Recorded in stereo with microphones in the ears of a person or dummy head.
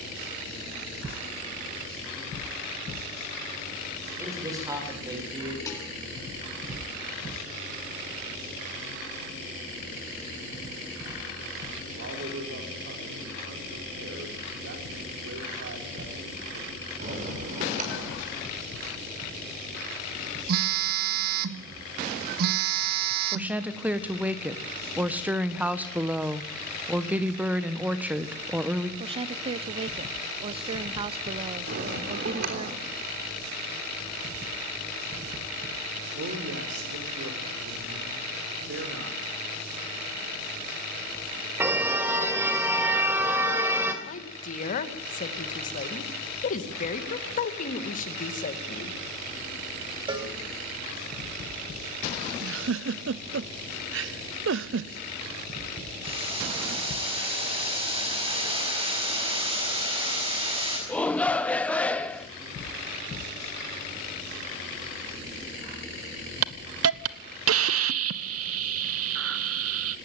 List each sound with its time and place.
4.2 s a man speaking: 15° right (ahead or behind), 6.5 m; by 5.6 s 25° right (ahead or behind), 6 m
5.7 s dishes clattering: 20° left (ahead or behind), 6.5 m
12.0 s a man speaking: 60° right (ahead or behind), 5.5 m
17.0 s a bell: 45° right (ahead or behind), 6.5 m
20.5 s a phone buzzing: 60° right (ahead or behind), 1.0 m
23.3 s a woman speaking: 5° right (ahead or behind), 1.5 m
29.0 s a woman speaking: 30° right (ahead or behind), 0.6 m
31.7 s a bell: 55° right (ahead or behind), 3.5 m
36.1 s a man speaking: 65° right (ahead or behind), 4.5 m
41.6 s a car horn: 15° right (ahead or behind), 2.5 m
44.0 s a woman speaking: 45° left (ahead or behind), 1.8 m
50.1 s a cowbell: 25° right (ahead or behind), 3 m
52.4 s a giggle: 65° right (ahead or behind), 0.6 m
56.0 s boiling: 30° right (ahead or behind), 6 m
60.9 s a shout: 5° left (ahead or behind), 1.0 m
66.4 s a hiss: 80° right, 0.9 m